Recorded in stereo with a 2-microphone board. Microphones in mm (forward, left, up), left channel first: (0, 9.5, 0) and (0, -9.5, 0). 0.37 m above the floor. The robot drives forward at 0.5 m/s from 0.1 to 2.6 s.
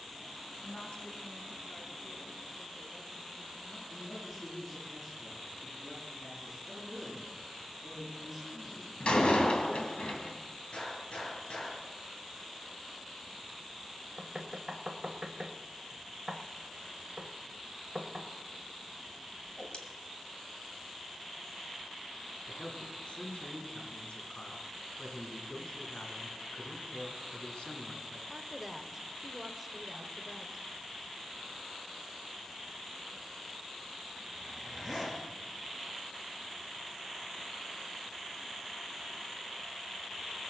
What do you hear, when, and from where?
0.6 s a woman speaking: 50° left (ahead or behind), 3 m; by 4.0 s 40° left (ahead or behind), 3.5 m
3.9 s a man speaking: 5° left (ahead or behind), 7 m
9.0 s a door slam: 65° left (ahead or behind), 2.5 m
10.7 s a gunshot: 55° left (ahead or behind), 5.5 m
14.2 s knocking: 40° right (ahead or behind), 1.0 m
19.4 s a whoosh: 55° left (ahead or behind), 2 m
22.5 s a man speaking: 55° left (ahead or behind), 3.5 m
28.3 s a woman speaking: 15° right (ahead or behind), 1.1 m
34.4 s a zipper: 10° left (ahead or behind), 7 m